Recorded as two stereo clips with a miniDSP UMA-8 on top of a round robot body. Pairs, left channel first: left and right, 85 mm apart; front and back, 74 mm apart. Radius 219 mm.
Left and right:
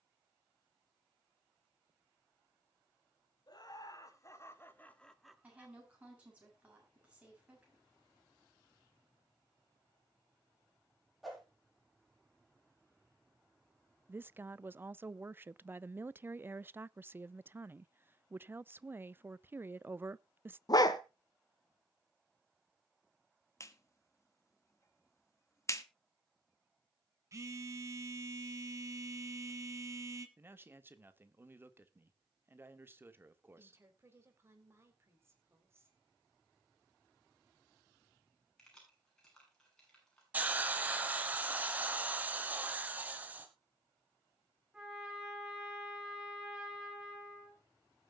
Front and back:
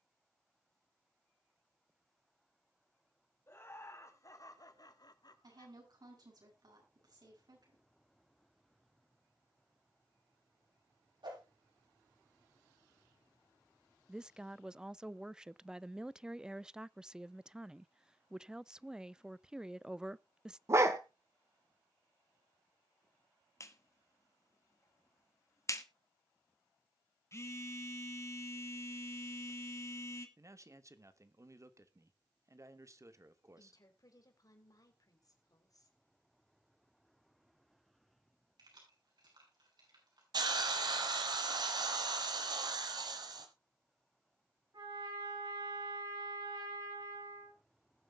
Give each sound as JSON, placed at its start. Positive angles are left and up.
{"t": 3.5, "sound": "laughter", "azimuth_deg": 55, "distance_m": 3.5}
{"t": 5.4, "sound": "a woman speaking", "azimuth_deg": -165, "distance_m": 7.0}
{"t": 11.2, "sound": "a whoosh", "azimuth_deg": 180, "distance_m": 4.5}
{"t": 14.1, "sound": "a woman speaking", "azimuth_deg": -110, "distance_m": 0.6}
{"t": 20.7, "sound": "a dog barking", "azimuth_deg": 130, "distance_m": 1.1}
{"t": 23.6, "sound": "a clap", "azimuth_deg": 40, "distance_m": 1.6}
{"t": 27.3, "sound": "a phone buzzing", "azimuth_deg": -45, "distance_m": 2.0}
{"t": 30.4, "sound": "a man speaking", "azimuth_deg": -150, "distance_m": 1.6}
{"t": 33.6, "sound": "a woman speaking", "azimuth_deg": -35, "distance_m": 3.5}
{"t": 38.6, "sound": "keys jangling", "azimuth_deg": 170, "distance_m": 7.0}
{"t": 40.3, "sound": "a hiss", "azimuth_deg": -160, "distance_m": 0.9}
{"t": 44.7, "sound": "a trumpet", "azimuth_deg": -175, "distance_m": 8.5}